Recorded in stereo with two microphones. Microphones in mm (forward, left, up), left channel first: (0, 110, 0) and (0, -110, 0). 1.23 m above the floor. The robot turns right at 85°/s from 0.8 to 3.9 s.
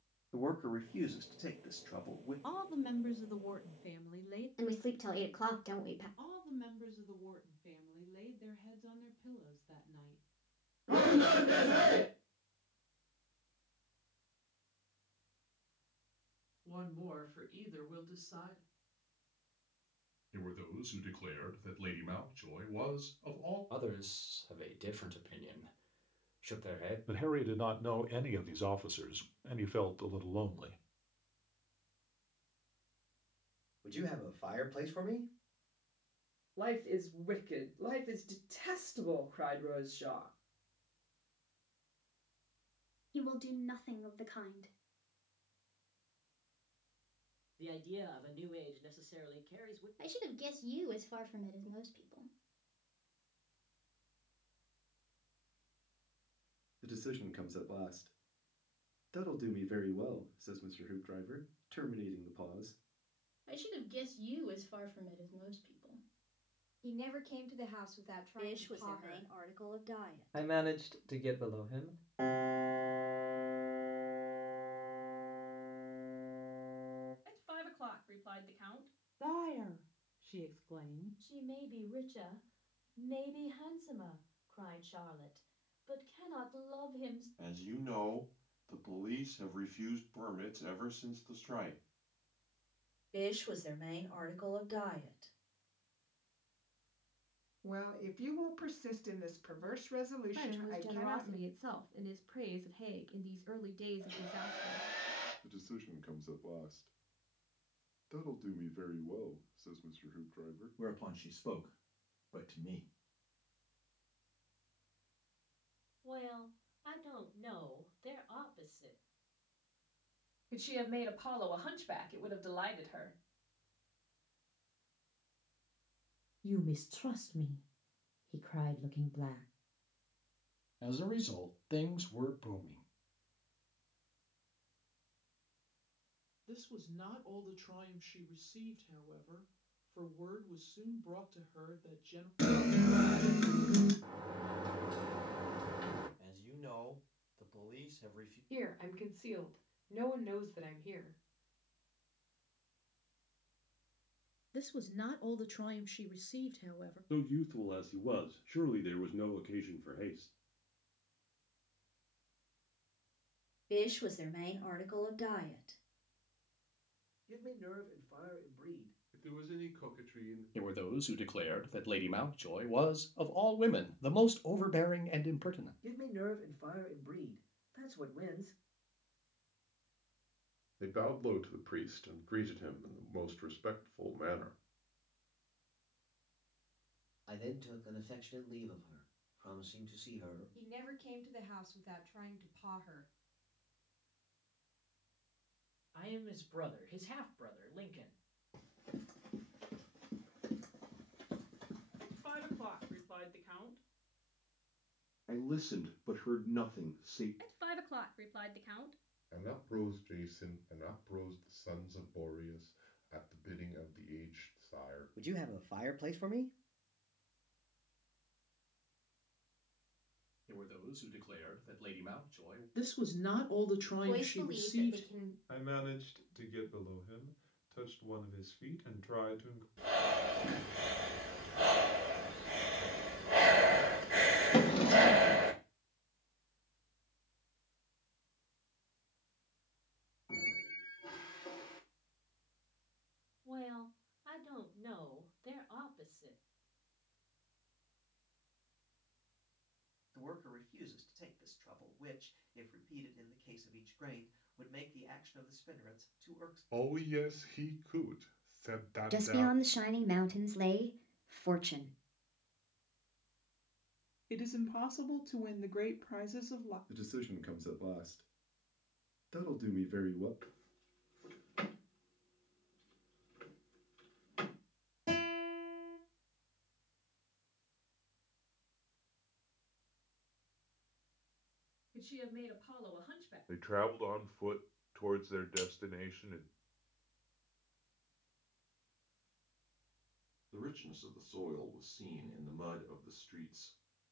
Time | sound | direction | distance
0.3 | a man speaking | 20° left | 0.8 m
2.4 | a woman speaking | 5° right | 0.7 m
4.6 | a woman speaking | 15° left (ahead or behind) | 1.2 m
6.2 | a woman speaking | 40° right (ahead or behind) | 3 m
10.9 | a shout | 70° right (ahead or behind) | 0.9 m
16.6 | a woman speaking | 5° right (ahead or behind) | 3.5 m
20.3 | a man speaking | 80° right | 2 m
23.7 | a man speaking | 30° right (ahead or behind) | 1.2 m
27.1 | a man speaking | 10° right (ahead or behind) | 0.7 m
33.8 | a man speaking | 5° right (ahead or behind) | 2 m
36.6 | a woman speaking | 55° right (ahead or behind) | 0.9 m
43.1 | a woman speaking | 55° left (ahead or behind) | 1.0 m
47.6 | a man speaking | 65° right (ahead or behind) | 1.2 m
50.0 | a woman speaking | 40° right (ahead or behind) | 1.0 m
56.8 | a man speaking | 70° right (ahead or behind) | 1.2 m
63.5 | a woman speaking | 65° right (ahead or behind) | 2.5 m
66.8 | a woman speaking | 15° right (ahead or behind) | 3 m
68.4 | a woman speaking | 35° right (ahead or behind) | 0.8 m
70.3 | a man speaking | 20° right (ahead or behind) | 0.8 m
72.2 | a piano | 10° right (ahead or behind) | 0.9 m
77.2 | a woman speaking | 15° right (ahead or behind) | 3 m
79.2 | a woman speaking | 10° right (ahead or behind) | 1.1 m
81.2 | a woman speaking | 20° right (ahead or behind) | 3.5 m
87.4 | a man speaking | 10° right (ahead or behind) | 3 m
93.1 | a woman speaking | 40° right (ahead or behind) | 3.5 m
97.6 | a woman speaking | 75° right (ahead or behind) | 1.4 m
100.3 | a woman speaking | 80° right | 0.8 m
104.0 | a hair dryer | 55° right (ahead or behind) | 2.5 m
105.4 | a man speaking | centre (ahead or behind) | 1.3 m
110.8 | a man speaking | 20° left (ahead or behind) | 1.0 m
116.0 | a woman speaking | 30° right (ahead or behind) | 2.5 m
120.5 | a woman speaking | 10° right (ahead or behind) | 2.5 m
126.4 | a woman speaking | 35° left (ahead or behind) | 0.6 m
130.8 | a man speaking | 25° left (ahead or behind) | 0.7 m
136.5 | a woman speaking | 30° right (ahead or behind) | 1.8 m
142.4 | a guitar | 70° left (ahead or behind) | 1.5 m
144.0 | a sliding door | 20° right (ahead or behind) | 0.6 m
146.2 | a man speaking | 40° right (ahead or behind) | 1.8 m
148.5 | a woman speaking | 25° right (ahead or behind) | 2 m
154.5 | a woman speaking | 55° left (ahead or behind) | 0.5 m
157.1 | a man speaking | 60° left (ahead or behind) | 0.6 m
163.7 | a woman speaking | 40° left (ahead or behind) | 1.2 m
167.3 | a man speaking | 70° right (ahead or behind) | 2 m
169.1 | a man speaking | 60° right (ahead or behind) | 1.3 m
170.6 | a man speaking | 30° left (ahead or behind) | 0.7 m
175.8 | a man speaking | 55° right (ahead or behind) | 1.3 m
180.8 | a man speaking | 65° right (ahead or behind) | 1.1 m
187.3 | a man speaking | 20° right (ahead or behind) | 2.5 m
190.6 | a woman speaking | 60° right (ahead or behind) | 1.5 m
195.9 | a man speaking | 50° right (ahead or behind) | 3 m
198.5 | running footsteps | 15° left (ahead or behind) | 1.8 m
202.0 | a woman speaking | 10° right (ahead or behind) | 1.9 m
205.3 | a man speaking | 15° left (ahead or behind) | 0.9 m
207.4 | a woman speaking | 55° right (ahead or behind) | 0.7 m
209.3 | a man speaking | 55° left (ahead or behind) | 1.3 m
215.2 | a man speaking | 40° right (ahead or behind) | 0.5 m
220.5 | a man speaking | 15° right (ahead or behind) | 4 m
222.8 | a woman speaking | 60° left (ahead or behind) | 1.0 m
224.1 | a woman speaking | 80° right | 1.8 m
225.5 | a man speaking | 75° left (ahead or behind) | 1.3 m
229.8 | breathing | 75° right (ahead or behind) | 1.3 m
234.5 | a drawer | 25° left (ahead or behind) | 0.7 m
240.3 | a squeak | 20° left (ahead or behind) | 0.8 m
243.4 | a woman speaking | 20° right (ahead or behind) | 1.6 m
250.1 | a man speaking | 20° right (ahead or behind) | 3 m
256.7 | a man speaking | 55° right (ahead or behind) | 0.9 m
259.1 | a woman speaking | 50° right (ahead or behind) | 0.6 m
264.3 | a woman speaking | 45° left (ahead or behind) | 0.7 m
266.9 | a man speaking | 65° right (ahead or behind) | 1.1 m
270.4 | a drawer | 40° right (ahead or behind) | 3.5 m
275.1 | a guitar | 35° right (ahead or behind) | 1.6 m
281.9 | a woman speaking | 75° right (ahead or behind) | 2.5 m
283.5 | a man speaking | 5° right (ahead or behind) | 0.5 m
285.6 | scissors | 55° right (ahead or behind) | 3.5 m
290.5 | a man speaking | 75° right (ahead or behind) | 2.5 m